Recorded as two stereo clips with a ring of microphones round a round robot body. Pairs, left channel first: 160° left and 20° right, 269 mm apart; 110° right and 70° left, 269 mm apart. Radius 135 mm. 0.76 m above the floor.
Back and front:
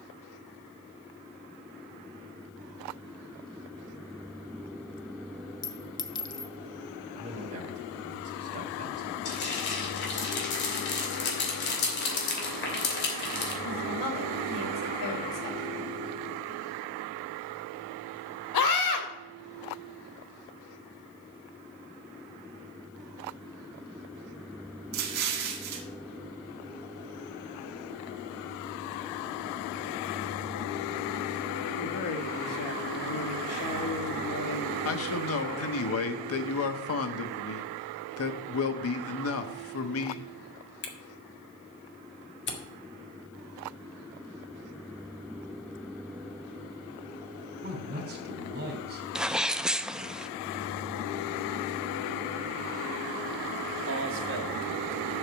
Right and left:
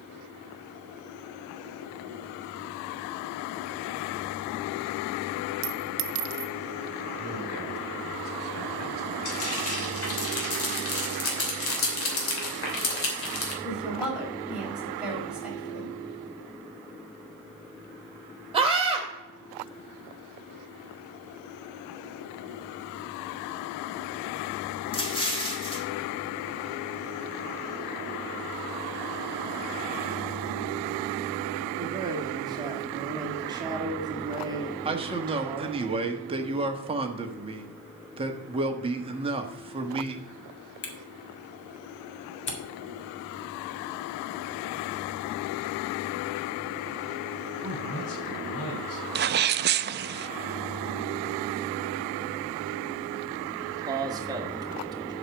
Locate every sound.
5.6 s a clink: 80° left, 0.6 m
7.2 s a man speaking: 85° right, 2.5 m
9.2 s frying: 150° right, 2.5 m
13.6 s a woman speaking: 155° left, 4 m
18.5 s a scream: 140° left, 3 m
24.9 s an explosion: 45° right, 1.7 m
31.8 s a man speaking: 140° left, 1.9 m
34.9 s a man speaking: 135° left, 1.2 m
40.8 s a camera shutter: 155° right, 1.6 m
47.6 s a man speaking: 75° right, 3.5 m
49.1 s a sneeze: 65° left, 0.5 m
53.7 s a man speaking: 5° right, 1.5 m